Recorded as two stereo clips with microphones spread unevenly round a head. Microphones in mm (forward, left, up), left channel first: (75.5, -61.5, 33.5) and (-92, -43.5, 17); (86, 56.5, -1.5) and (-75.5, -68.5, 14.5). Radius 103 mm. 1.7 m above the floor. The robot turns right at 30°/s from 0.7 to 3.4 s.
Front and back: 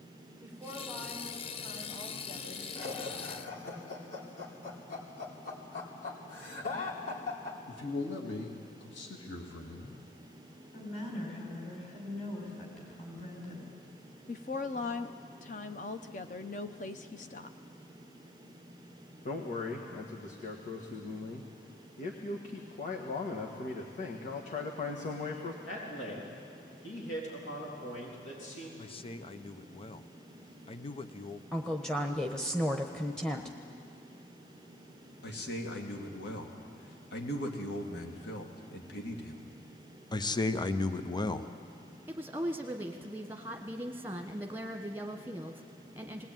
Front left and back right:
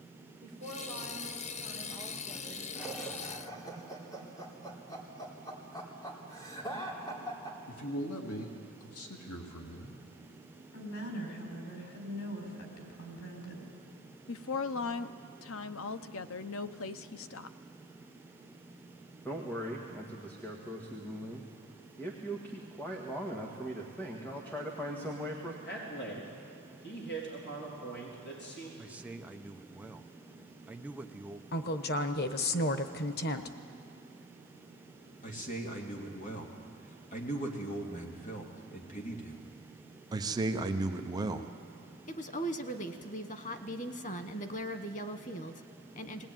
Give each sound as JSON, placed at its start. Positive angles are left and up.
{"t": 0.4, "sound": "a woman speaking", "azimuth_deg": -105, "distance_m": 5.0}
{"t": 2.8, "sound": "laughter", "azimuth_deg": -55, "distance_m": 4.0}
{"t": 7.7, "sound": "a man speaking", "azimuth_deg": 25, "distance_m": 2.0}
{"t": 10.7, "sound": "a woman speaking", "azimuth_deg": 55, "distance_m": 4.5}
{"t": 14.3, "sound": "a woman speaking", "azimuth_deg": 40, "distance_m": 0.7}
{"t": 19.2, "sound": "a man speaking", "azimuth_deg": -45, "distance_m": 1.7}
{"t": 25.6, "sound": "a man speaking", "azimuth_deg": 0, "distance_m": 4.0}
{"t": 28.8, "sound": "a man speaking", "azimuth_deg": -60, "distance_m": 0.9}
{"t": 31.5, "sound": "a woman speaking", "azimuth_deg": 80, "distance_m": 1.0}
{"t": 35.2, "sound": "a man speaking", "azimuth_deg": -15, "distance_m": 2.5}
{"t": 40.1, "sound": "a man speaking", "azimuth_deg": -70, "distance_m": 0.9}
{"t": 42.1, "sound": "a woman speaking", "azimuth_deg": 95, "distance_m": 1.1}